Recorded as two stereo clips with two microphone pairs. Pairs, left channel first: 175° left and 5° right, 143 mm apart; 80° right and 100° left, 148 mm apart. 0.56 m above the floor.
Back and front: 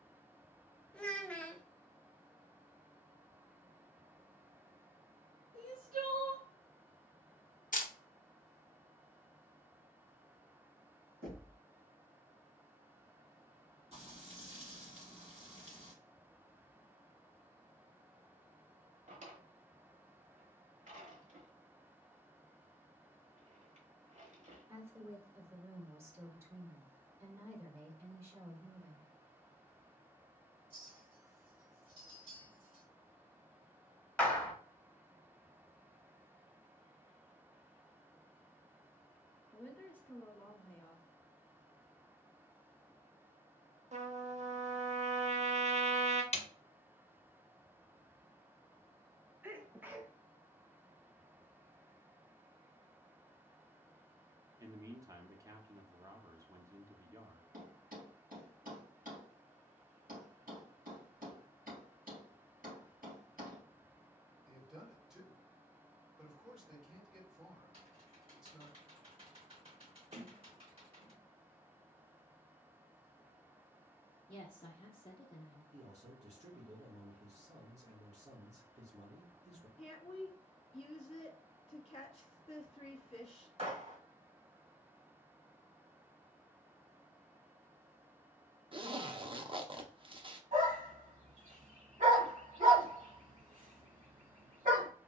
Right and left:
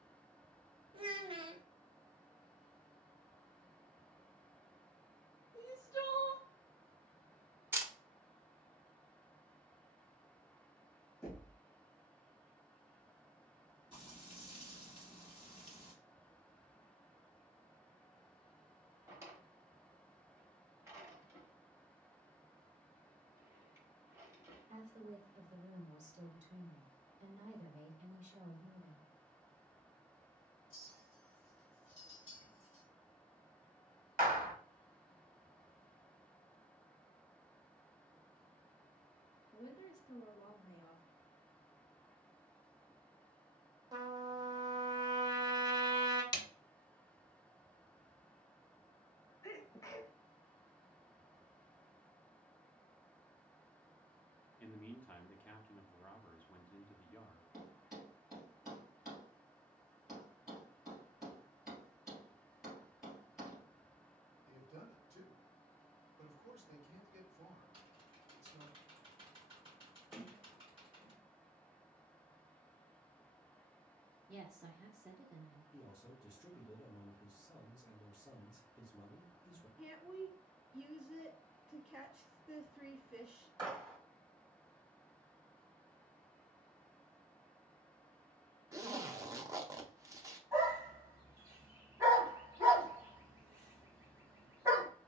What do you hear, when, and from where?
0.9 s a child speaking: 100° left, 0.6 m
5.5 s crying: 5° right, 1.4 m
7.7 s a camera shutter: 175° left, 0.6 m
11.2 s knocking: 10° left, 2.5 m
13.9 s frying: 40° left, 2 m
19.1 s a drawer: 30° left, 1.1 m
24.7 s a woman speaking: 65° left, 1.4 m
30.7 s a clink: 45° left, 2.5 m
34.2 s a clap: 95° left, 1.3 m
39.5 s a woman speaking: 115° right, 0.8 m
43.9 s a trumpet: 35° left, 0.6 m
46.3 s a snare drum: 140° right, 0.7 m
49.4 s a sneeze: 55° right, 0.6 m
54.6 s a man speaking: 20° right, 0.6 m
57.5 s a thud: 10° left, 2.5 m
64.5 s a man speaking: 80° left, 1.6 m
67.7 s typing on a keyboard: 45° left, 2.5 m
70.1 s a sliding door: 10° left, 0.8 m
74.3 s a woman speaking: 160° left, 0.7 m
75.7 s a man speaking: 5° right, 1.8 m
79.8 s a woman speaking: straight behind, 1.1 m
83.6 s a gunshot: 40° left, 2 m
88.7 s a zipper: 35° left, 0.5 m
90.5 s a dog barking: 30° left, 1.6 m